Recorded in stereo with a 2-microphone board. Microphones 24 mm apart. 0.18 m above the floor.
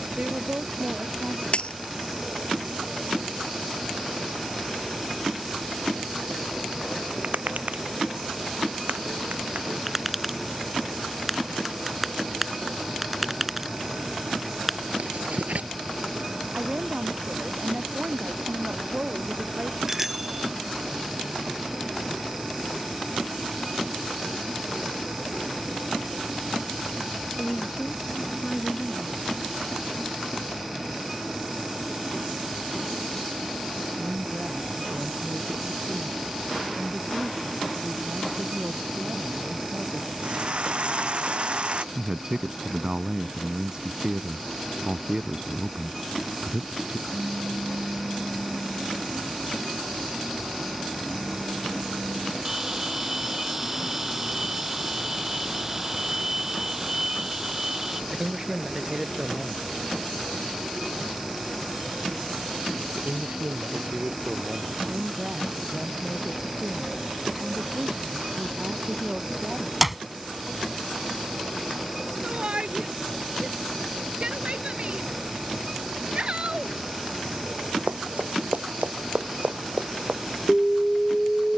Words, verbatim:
They were both more accomplished. I ran down the stairs and met Thorndyke coming up slowly with his rifle. It was just by the window. One breath went near to each ear, and the surgeon began to heal slowly and pleasantly. I had tickets to the ballet at the Mariinsky Theater. All theaters were open, but it was too... The Englishman meditated for a moment. The Englishman meditated for a moment. One breath went near to each ear, and the patient began to heal slowly. Who are you? Get away from me! No!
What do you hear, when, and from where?
0.2 s a woman speaking: 60° right (ahead or behind)
1.5 s a dropped coin: 55° left (ahead or behind)
7.2 s tapping: 70° right (ahead or behind)
9.9 s tapping: 5° right (ahead or behind)
15.0 s writing: 65° right (ahead or behind)
16.5 s a woman speaking: 60° right (ahead or behind)
19.9 s a bicycle bell: 15° right (ahead or behind)
27.4 s a woman speaking: 20° left (ahead or behind)
34.0 s a woman speaking: 60° right (ahead or behind)
40.2 s a drill: 50° right (ahead or behind)
42.0 s a man speaking: 30° right (ahead or behind)
47.1 s a pop: 85° right
52.5 s a bell: 15° right (ahead or behind)
58.1 s a man speaking: 25° right (ahead or behind)
63.0 s a man speaking: 60° right (ahead or behind)
64.9 s a woman speaking: 30° right (ahead or behind)
69.8 s a clap: 5° right (ahead or behind)
72.2 s a shout: 45° right (ahead or behind)
77.9 s running footsteps: 85° right; by 80.2 s 60° right (ahead or behind)
80.5 s an alarm: 5° left (ahead or behind)